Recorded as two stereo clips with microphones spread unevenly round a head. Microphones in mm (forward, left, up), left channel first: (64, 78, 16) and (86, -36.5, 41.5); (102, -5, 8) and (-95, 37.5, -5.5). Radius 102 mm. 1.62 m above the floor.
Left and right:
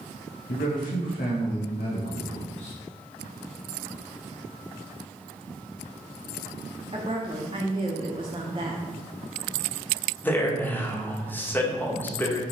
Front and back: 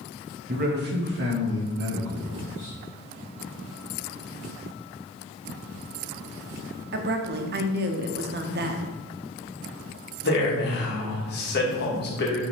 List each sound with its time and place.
0.5 s a man speaking: 125° left, 1.3 m; by 2.7 s 140° left, 3 m
6.9 s a woman speaking: 145° right, 0.7 m
10.2 s a man speaking: 25° left, 1.7 m